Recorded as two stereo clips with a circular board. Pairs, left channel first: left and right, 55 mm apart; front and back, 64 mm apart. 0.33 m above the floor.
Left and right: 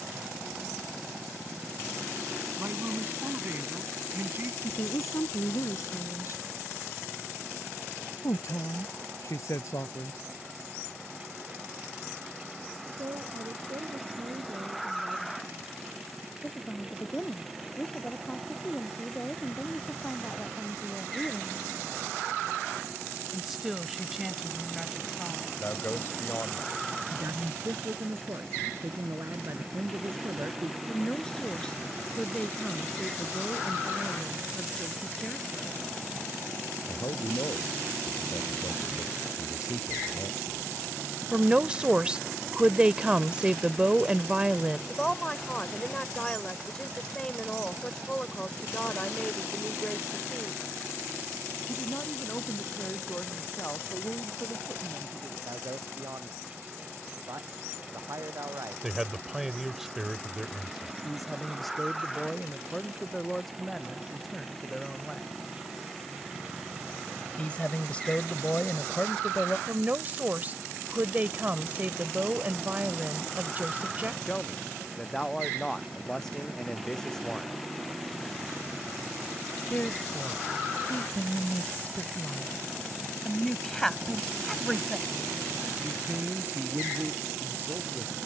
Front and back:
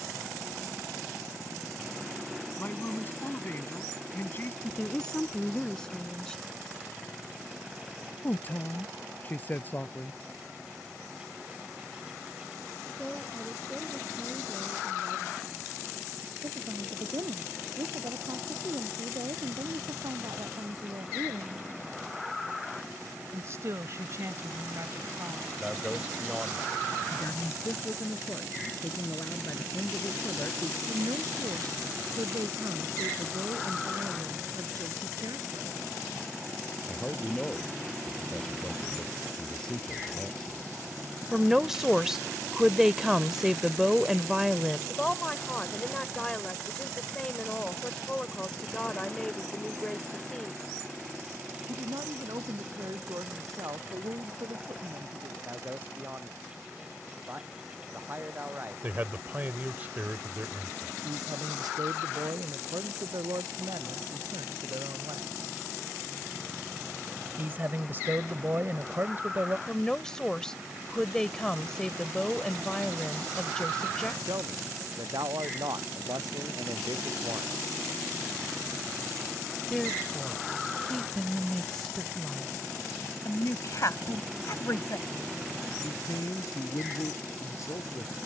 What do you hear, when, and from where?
2.6 s a man speaking: 50° right
4.6 s a woman speaking: 80° left
8.2 s a man speaking: 65° left
12.9 s a woman speaking: 90° right
16.4 s a woman speaking: 160° left
23.3 s a woman speaking: 175° right
25.6 s a man speaking: 110° left
27.1 s a man speaking: 55° right
30.9 s a woman speaking: 165° left
36.9 s a man speaking: 80° left
41.3 s a woman speaking: 110° right
44.9 s a woman speaking: 50° left
51.7 s a woman speaking: 150° left
55.5 s a man speaking: 120° right
58.8 s a man speaking: 165° right
61.0 s a man speaking: straight behind
67.4 s a man speaking: 145° left
69.7 s a woman speaking: 70° right
74.2 s a man speaking: 170° left
79.7 s a woman speaking: 80° left
83.2 s a woman speaking: 10° left
85.8 s a man speaking: 35° right